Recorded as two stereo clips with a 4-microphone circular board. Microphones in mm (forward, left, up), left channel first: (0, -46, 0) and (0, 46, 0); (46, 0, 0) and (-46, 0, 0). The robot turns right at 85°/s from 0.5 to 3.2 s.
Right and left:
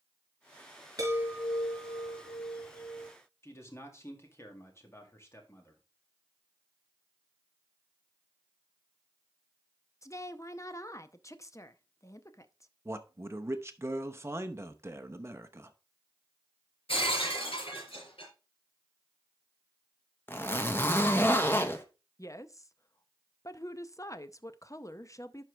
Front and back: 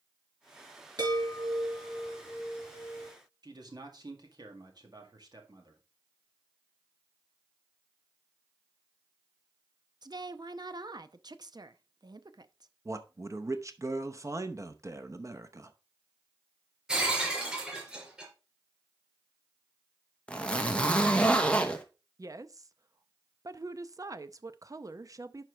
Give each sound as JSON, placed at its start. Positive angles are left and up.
{"t": 1.0, "sound": "a chime", "azimuth_deg": 135, "distance_m": 4.5}
{"t": 3.4, "sound": "a man speaking", "azimuth_deg": -145, "distance_m": 2.0}
{"t": 10.0, "sound": "a woman speaking", "azimuth_deg": -145, "distance_m": 0.7}
{"t": 12.8, "sound": "a man speaking", "azimuth_deg": 140, "distance_m": 0.8}
{"t": 16.9, "sound": "breaking glass", "azimuth_deg": -95, "distance_m": 4.0}
{"t": 20.3, "sound": "a zipper", "azimuth_deg": -65, "distance_m": 1.0}
{"t": 22.2, "sound": "a woman speaking", "azimuth_deg": -140, "distance_m": 0.6}